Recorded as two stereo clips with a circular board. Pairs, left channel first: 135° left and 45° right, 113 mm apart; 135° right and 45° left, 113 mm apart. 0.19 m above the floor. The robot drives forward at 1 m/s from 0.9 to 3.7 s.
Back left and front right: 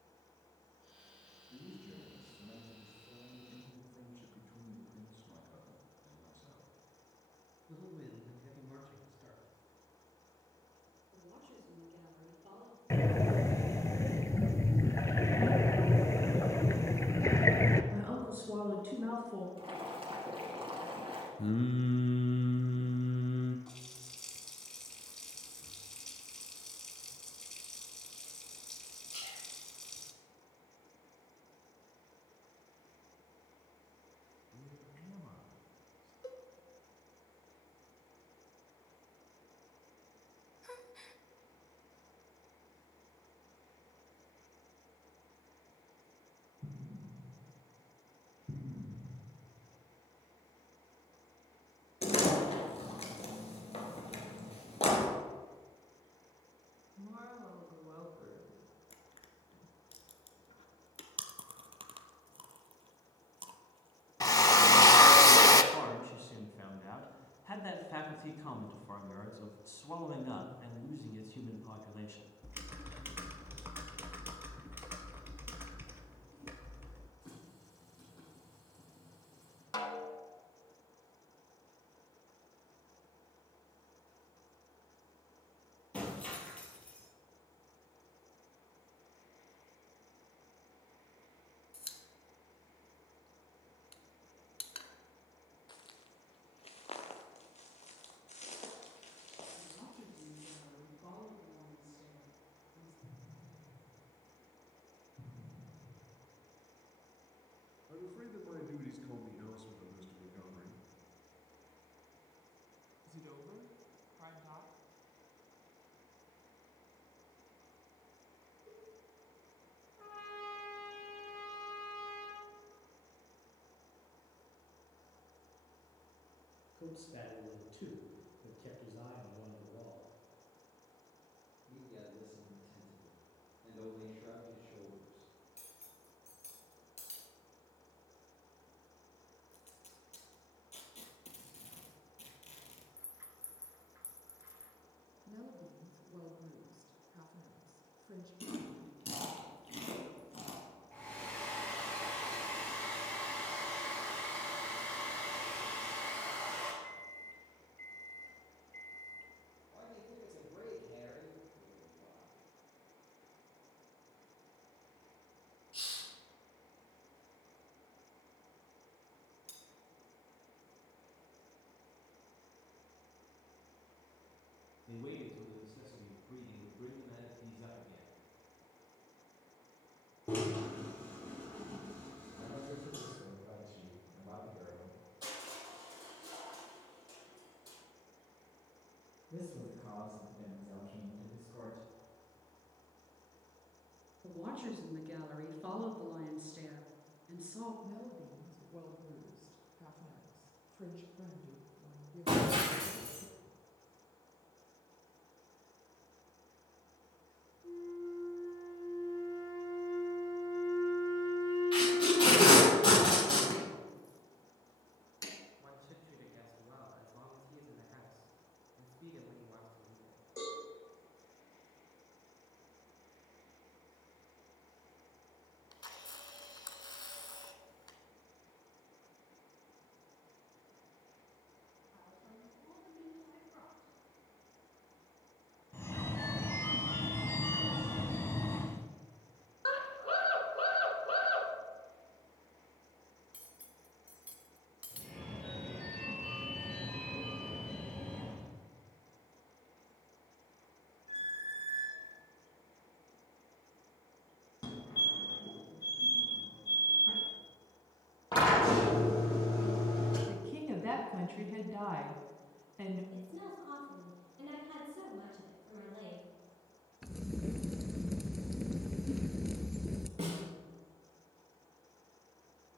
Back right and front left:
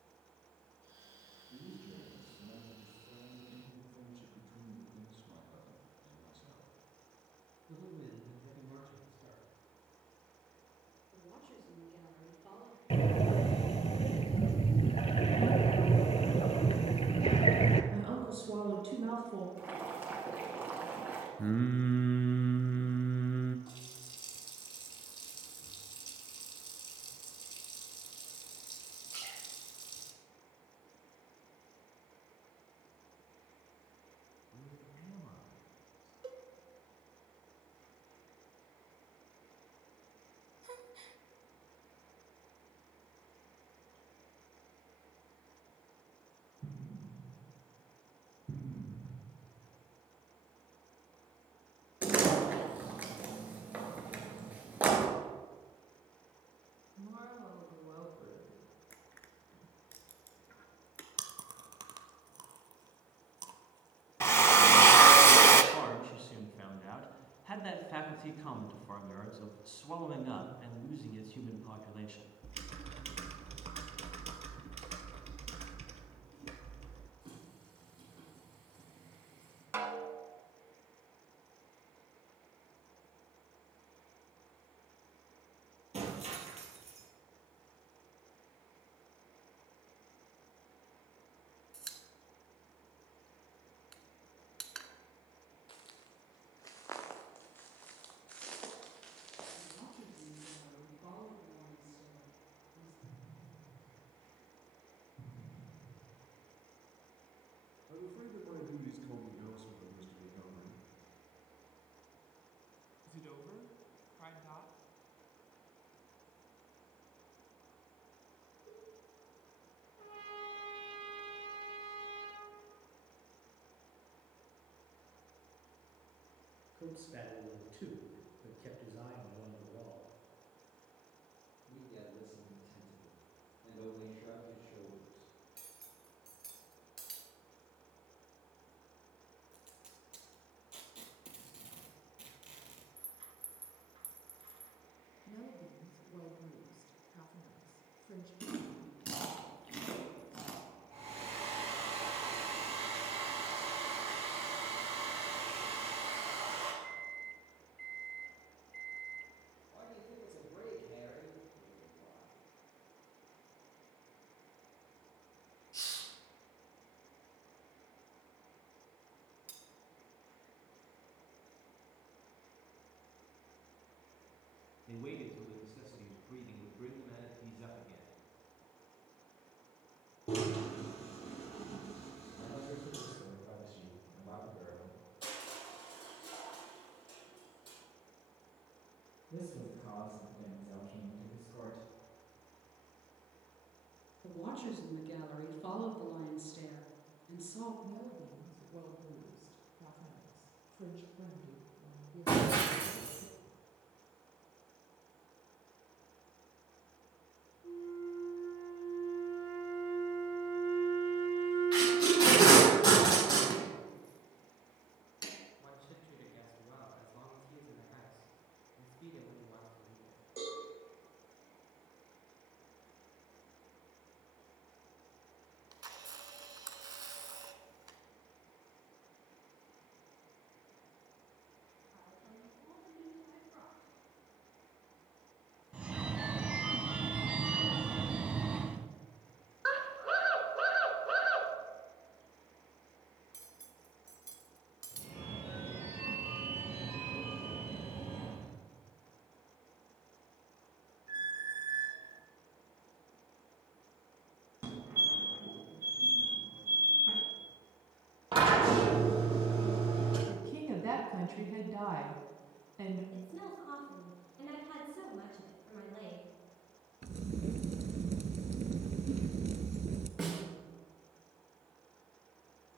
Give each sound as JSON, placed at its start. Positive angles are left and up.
{"t": 1.5, "sound": "a man speaking", "azimuth_deg": 40, "distance_m": 5.0}
{"t": 7.7, "sound": "a man speaking", "azimuth_deg": 45, "distance_m": 3.5}
{"t": 11.1, "sound": "a woman speaking", "azimuth_deg": -55, "distance_m": 3.5}
{"t": 12.9, "sound": "breathing", "azimuth_deg": -160, "distance_m": 0.6}
{"t": 17.9, "sound": "a woman speaking", "azimuth_deg": 25, "distance_m": 3.0}
{"t": 19.6, "sound": "boiling", "azimuth_deg": -25, "distance_m": 2.5}
{"t": 21.4, "sound": "singing", "azimuth_deg": 150, "distance_m": 0.8}
{"t": 23.7, "sound": "a running tap", "azimuth_deg": -140, "distance_m": 1.1}
{"t": 29.1, "sound": "a splash", "azimuth_deg": 155, "distance_m": 5.0}
{"t": 34.5, "sound": "a man speaking", "azimuth_deg": -140, "distance_m": 1.2}
{"t": 36.2, "sound": "a cowbell", "azimuth_deg": 85, "distance_m": 0.7}
{"t": 40.6, "sound": "a gasp", "azimuth_deg": 50, "distance_m": 0.5}
{"t": 46.6, "sound": "an explosion", "azimuth_deg": -70, "distance_m": 2.5}
{"t": 52.0, "sound": "a door slam", "azimuth_deg": 120, "distance_m": 2.0}
{"t": 57.0, "sound": "a woman speaking", "azimuth_deg": 15, "distance_m": 1.8}
{"t": 58.9, "sound": "crushing", "azimuth_deg": 155, "distance_m": 1.1}
{"t": 61.2, "sound": "chewing", "azimuth_deg": -5, "distance_m": 0.7}
{"t": 64.2, "sound": "a drill", "azimuth_deg": 170, "distance_m": 0.6}
{"t": 65.7, "sound": "a man speaking", "azimuth_deg": 160, "distance_m": 1.5}
{"t": 72.4, "sound": "typing on a keyboard", "azimuth_deg": 25, "distance_m": 0.9}
{"t": 77.2, "sound": "a running tap", "azimuth_deg": 90, "distance_m": 5.0}
{"t": 79.7, "sound": "a snare drum", "azimuth_deg": 105, "distance_m": 1.1}
{"t": 85.9, "sound": "breaking glass", "azimuth_deg": 55, "distance_m": 2.5}
{"t": 91.7, "sound": "a pop", "azimuth_deg": 140, "distance_m": 0.9}
{"t": 95.7, "sound": "footsteps", "azimuth_deg": -175, "distance_m": 1.1}
{"t": 99.6, "sound": "a woman speaking", "azimuth_deg": 80, "distance_m": 3.0}
{"t": 103.0, "sound": "an explosion", "azimuth_deg": -165, "distance_m": 3.5}
{"t": 107.9, "sound": "a man speaking", "azimuth_deg": 45, "distance_m": 2.5}
{"t": 113.1, "sound": "a woman speaking", "azimuth_deg": -70, "distance_m": 1.4}
{"t": 118.7, "sound": "a cowbell", "azimuth_deg": -130, "distance_m": 5.5}
{"t": 120.0, "sound": "a trumpet", "azimuth_deg": -140, "distance_m": 6.0}
{"t": 126.8, "sound": "a man speaking", "azimuth_deg": 115, "distance_m": 2.5}
{"t": 131.7, "sound": "a man speaking", "azimuth_deg": -140, "distance_m": 5.0}
{"t": 135.6, "sound": "cutlery clinking", "azimuth_deg": 140, "distance_m": 2.5}
{"t": 139.5, "sound": "tape being pulled", "azimuth_deg": 125, "distance_m": 2.0}
{"t": 143.0, "sound": "a rattle", "azimuth_deg": 20, "distance_m": 1.8}
{"t": 145.3, "sound": "a woman speaking", "azimuth_deg": -90, "distance_m": 1.9}
{"t": 148.4, "sound": "chewing", "azimuth_deg": 145, "distance_m": 2.0}
{"t": 150.9, "sound": "a hair dryer", "azimuth_deg": 60, "distance_m": 3.5}
{"t": 156.8, "sound": "a microwave", "azimuth_deg": 140, "distance_m": 1.2}
{"t": 159.7, "sound": "a man speaking", "azimuth_deg": -175, "distance_m": 5.0}
{"t": 165.7, "sound": "a hiss", "azimuth_deg": 170, "distance_m": 5.0}
{"t": 169.5, "sound": "cutlery clinking", "azimuth_deg": -30, "distance_m": 2.5}
{"t": 174.9, "sound": "a man speaking", "azimuth_deg": 150, "distance_m": 1.6}
{"t": 180.3, "sound": "a drill", "azimuth_deg": -150, "distance_m": 2.5}
{"t": 182.3, "sound": "a man speaking", "azimuth_deg": -100, "distance_m": 6.0}
{"t": 185.2, "sound": "crushing", "azimuth_deg": -95, "distance_m": 6.0}
{"t": 189.3, "sound": "a man speaking", "azimuth_deg": -160, "distance_m": 4.0}
{"t": 194.2, "sound": "a woman speaking", "azimuth_deg": -120, "distance_m": 2.5}
{"t": 197.8, "sound": "a woman speaking", "azimuth_deg": 55, "distance_m": 4.0}
{"t": 202.3, "sound": "breaking glass", "azimuth_deg": -80, "distance_m": 5.5}
{"t": 207.6, "sound": "a flute", "azimuth_deg": -170, "distance_m": 1.9}
{"t": 211.7, "sound": "tape being pulled", "azimuth_deg": 175, "distance_m": 6.0}
{"t": 213.5, "sound": "chopping", "azimuth_deg": -175, "distance_m": 2.0}
{"t": 215.6, "sound": "a man speaking", "azimuth_deg": -100, "distance_m": 2.5}
{"t": 220.4, "sound": "a cowbell", "azimuth_deg": -165, "distance_m": 5.0}
{"t": 225.7, "sound": "a camera shutter", "azimuth_deg": 90, "distance_m": 0.9}
{"t": 231.9, "sound": "a woman speaking", "azimuth_deg": 95, "distance_m": 1.8}
{"t": 235.7, "sound": "a phone ringing", "azimuth_deg": 110, "distance_m": 0.7}
{"t": 239.7, "sound": "a scream", "azimuth_deg": 130, "distance_m": 1.9}
{"t": 243.3, "sound": "cutlery clinking", "azimuth_deg": -110, "distance_m": 0.9}
{"t": 244.9, "sound": "a phone ringing", "azimuth_deg": -145, "distance_m": 3.0}
{"t": 251.1, "sound": "a squeak", "azimuth_deg": -5, "distance_m": 0.8}
{"t": 254.6, "sound": "a fire alarm", "azimuth_deg": 100, "distance_m": 3.0}
{"t": 258.3, "sound": "a drill", "azimuth_deg": 85, "distance_m": 5.0}
{"t": 260.3, "sound": "a woman speaking", "azimuth_deg": 15, "distance_m": 1.4}
{"t": 263.1, "sound": "a woman speaking", "azimuth_deg": -90, "distance_m": 4.5}
{"t": 267.0, "sound": "a crack", "azimuth_deg": 45, "distance_m": 0.6}
{"t": 270.2, "sound": "a snare drum", "azimuth_deg": -50, "distance_m": 3.0}